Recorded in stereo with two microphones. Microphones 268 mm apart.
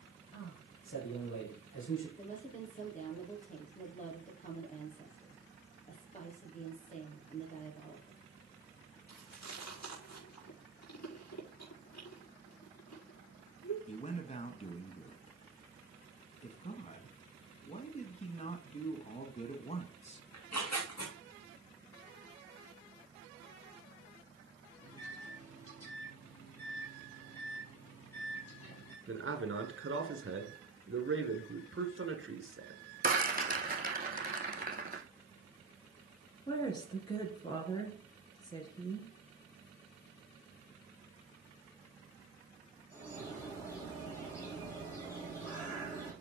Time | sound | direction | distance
0.3 | a man speaking | 50° left (ahead or behind) | 4.5 m
2.2 | a woman speaking | 30° left (ahead or behind) | 4 m
9.1 | chewing | 75° left (ahead or behind) | 6 m
13.9 | a man speaking | 25° left (ahead or behind) | 1.2 m
20.3 | tearing paper | 80° left | 4 m
24.8 | a microwave | 60° left (ahead or behind) | 3.5 m
29.1 | a man speaking | 50° right (ahead or behind) | 1.7 m
33.0 | a rattle | 30° right (ahead or behind) | 1.3 m
36.5 | a woman speaking | 15° left (ahead or behind) | 2.5 m
42.9 | a bird | 10° left (ahead or behind) | 5 m